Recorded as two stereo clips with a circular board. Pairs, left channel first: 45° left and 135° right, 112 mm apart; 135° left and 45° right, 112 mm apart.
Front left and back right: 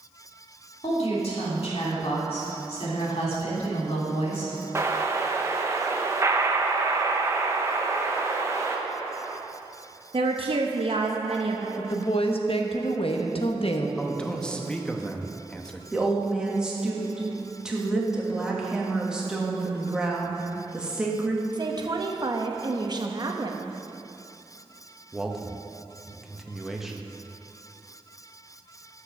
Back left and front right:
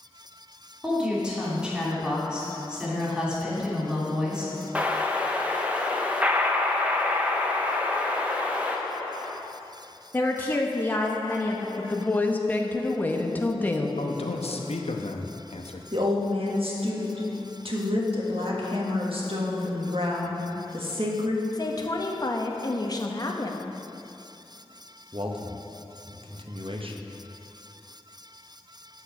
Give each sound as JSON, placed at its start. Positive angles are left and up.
{"t": 0.8, "sound": "a woman speaking", "azimuth_deg": 35, "distance_m": 3.0}
{"t": 4.8, "sound": "an explosion", "azimuth_deg": -110, "distance_m": 0.9}
{"t": 10.1, "sound": "a woman speaking", "azimuth_deg": -155, "distance_m": 0.7}
{"t": 11.8, "sound": "a woman speaking", "azimuth_deg": 60, "distance_m": 0.9}
{"t": 14.0, "sound": "a man speaking", "azimuth_deg": 125, "distance_m": 0.9}
{"t": 15.9, "sound": "a woman speaking", "azimuth_deg": -55, "distance_m": 1.6}
{"t": 21.5, "sound": "a woman speaking", "azimuth_deg": 180, "distance_m": 1.0}
{"t": 25.1, "sound": "a man speaking", "azimuth_deg": -50, "distance_m": 0.9}